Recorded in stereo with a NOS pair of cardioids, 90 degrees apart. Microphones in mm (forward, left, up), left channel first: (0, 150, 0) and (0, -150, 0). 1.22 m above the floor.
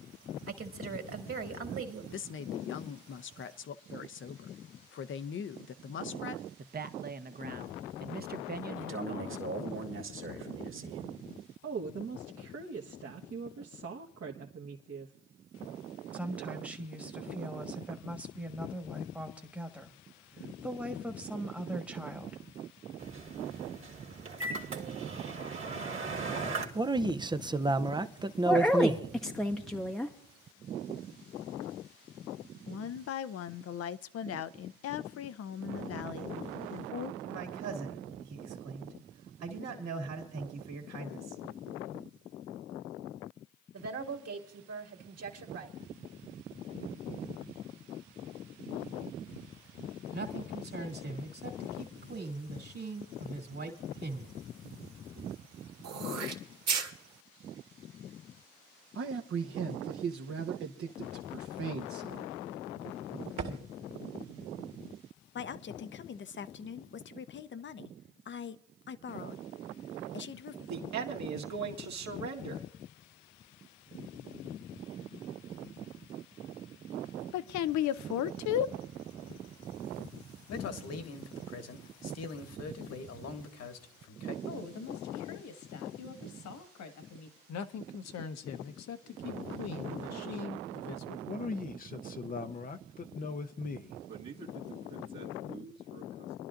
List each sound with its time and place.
0.5 s a woman speaking: 45° right, 2.5 m
2.1 s a woman speaking: 40° left, 0.7 m
6.6 s a man speaking: 30° right, 0.9 m
8.7 s a man speaking: 45° right, 2 m
11.6 s a woman speaking: 50° right, 1.3 m
16.1 s a woman speaking: 5° right, 1.4 m
23.0 s a microwave: 45° right, 1.9 m
26.8 s a man speaking: 15° right, 0.6 m
28.4 s a woman speaking: straight ahead, 0.8 m
32.7 s a woman speaking: 50° left, 0.6 m
37.2 s a man speaking: 55° right, 2.5 m
43.7 s a woman speaking: 55° right, 2.5 m
50.1 s a man speaking: 50° right, 2.5 m
55.8 s throat clearing: 60° right, 1.7 m
59.0 s a man speaking: 50° right, 1.0 m
63.4 s a thud: 65° right, 2 m
65.3 s a woman speaking: 40° left, 0.7 m
70.7 s a man speaking: 65° right, 2 m
77.3 s a woman speaking: 70° left, 0.6 m
80.5 s a man speaking: 60° left, 1.7 m
84.5 s a woman speaking: 65° left, 1.9 m
87.5 s a man speaking: 65° left, 1.1 m
91.3 s a man speaking: 30° left, 0.7 m
94.1 s a man speaking: 55° right, 1.8 m